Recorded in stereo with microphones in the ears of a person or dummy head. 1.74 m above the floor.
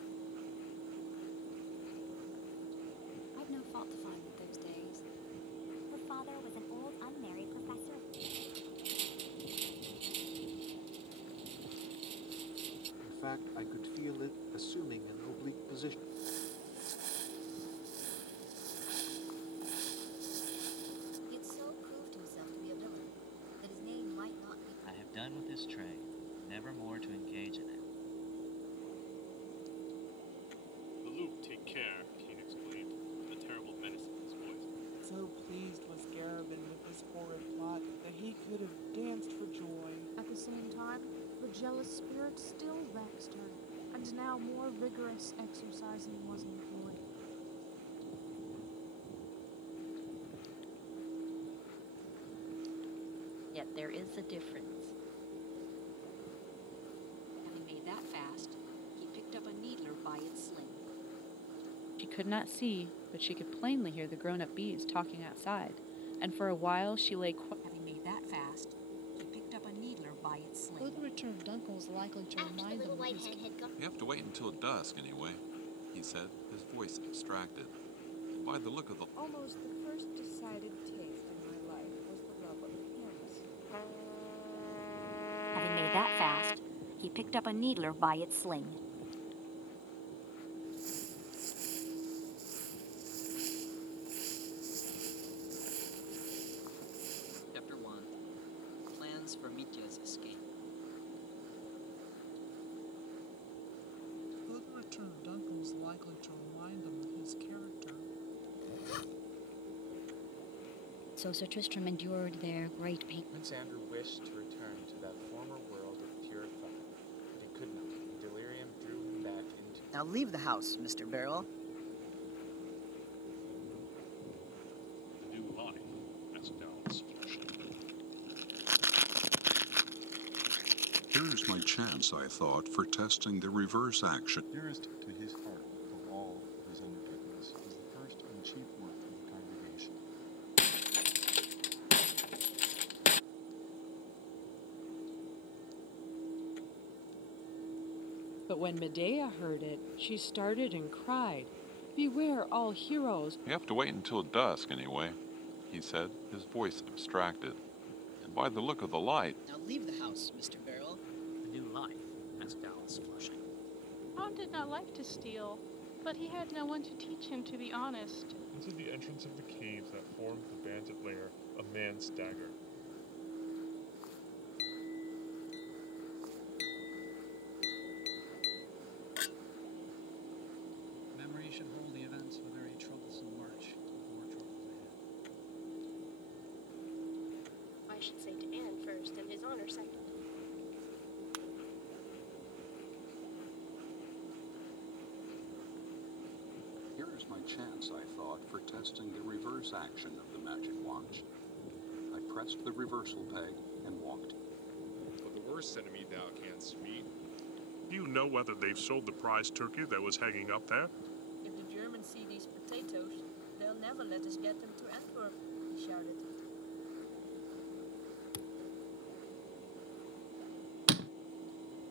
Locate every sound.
3.4 s a woman speaking: 70° left (ahead or behind)
5.9 s a woman speaking: 30° left (ahead or behind)
8.1 s a rattle: 25° right (ahead or behind)
13.0 s a man speaking: 25° left (ahead or behind)
16.1 s crumpling: 55° right (ahead or behind)
21.3 s a woman speaking: 70° right (ahead or behind)
24.9 s a man speaking: 5° left (ahead or behind)
31.0 s a man speaking: 35° left (ahead or behind)
35.0 s a woman speaking: 35° right (ahead or behind)
40.2 s a woman speaking: 70° right (ahead or behind)
53.5 s a woman speaking: centre (ahead or behind)
57.5 s a woman speaking: 55° right (ahead or behind)
62.0 s a woman speaking: 10° left (ahead or behind)
67.6 s a woman speaking: 55° right (ahead or behind)
70.8 s a woman speaking: 40° right (ahead or behind)
72.4 s a woman speaking: 55° left (ahead or behind)
73.8 s a man speaking: 90° right
79.2 s a woman speaking: 20° left (ahead or behind)
83.7 s a trumpet: 20° left (ahead or behind)
85.5 s a woman speaking: 10° right (ahead or behind)
90.6 s crumpling: 80° right
97.5 s a man speaking: 80° left
104.5 s a woman speaking: 90° right
108.6 s a zipper: 55° left (ahead or behind)
111.2 s a woman speaking: 45° left (ahead or behind)
113.3 s a man speaking: 20° right (ahead or behind)
119.9 s a man speaking: 15° right (ahead or behind)
125.2 s a man speaking: 45° left (ahead or behind)
126.9 s tape being pulled: 15° right (ahead or behind)
131.1 s a man speaking: 80° right
134.5 s a man speaking: 15° right (ahead or behind)
140.6 s breaking glass: 40° left (ahead or behind)
148.5 s a woman speaking: 25° left (ahead or behind)
153.5 s a man speaking: centre (ahead or behind)
159.5 s a man speaking: 40° right (ahead or behind)
161.4 s a man speaking: 65° left (ahead or behind)
164.2 s a woman speaking: centre (ahead or behind)
168.5 s a man speaking: 40° right (ahead or behind)
174.6 s a clink: 35° left (ahead or behind)
179.2 s a clink: 45° left (ahead or behind)
181.1 s a man speaking: 50° right (ahead or behind)
187.9 s a woman speaking: 45° left (ahead or behind)
191.3 s crushing: 70° right (ahead or behind)
197.0 s a man speaking: 25° right (ahead or behind)
205.2 s a man speaking: 55° right (ahead or behind)
207.9 s a man speaking: 85° right
211.4 s a woman speaking: 80° right
218.3 s a thud: 20° left (ahead or behind)
220.9 s a door slam: 45° right (ahead or behind)